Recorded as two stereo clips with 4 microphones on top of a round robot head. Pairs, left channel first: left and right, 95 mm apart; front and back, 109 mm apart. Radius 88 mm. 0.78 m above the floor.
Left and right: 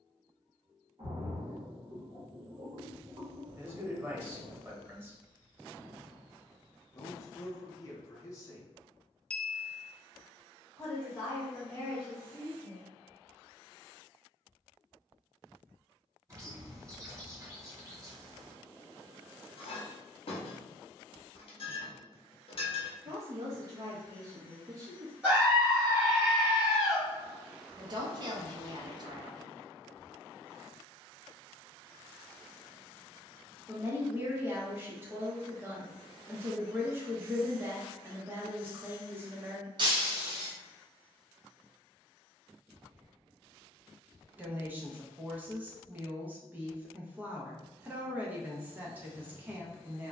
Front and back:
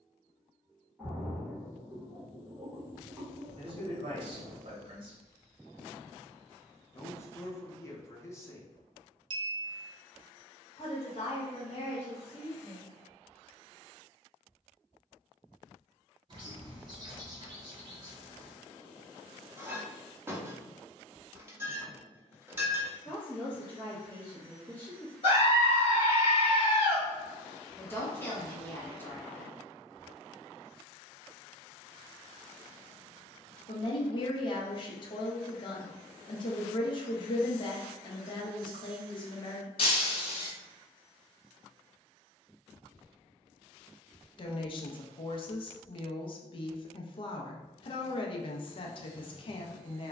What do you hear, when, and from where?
1.0 s a splash: 90° right, 1.3 m
3.6 s a man speaking: 155° right, 1.2 m
6.9 s a man speaking: 50° left, 0.8 m
9.3 s a clink: 165° left, 0.5 m
10.8 s a woman speaking: 10° left, 1.3 m
16.3 s a bird: 140° right, 1.2 m
19.6 s a clink: 110° left, 0.8 m
23.1 s a woman speaking: 65° right, 0.8 m
25.2 s a scream: 5° right, 1.3 m
27.8 s a woman speaking: 65° right, 0.7 m
33.7 s a woman speaking: 30° right, 0.7 m
39.8 s breaking glass: 45° right, 0.8 m
44.4 s a woman speaking: 20° right, 0.6 m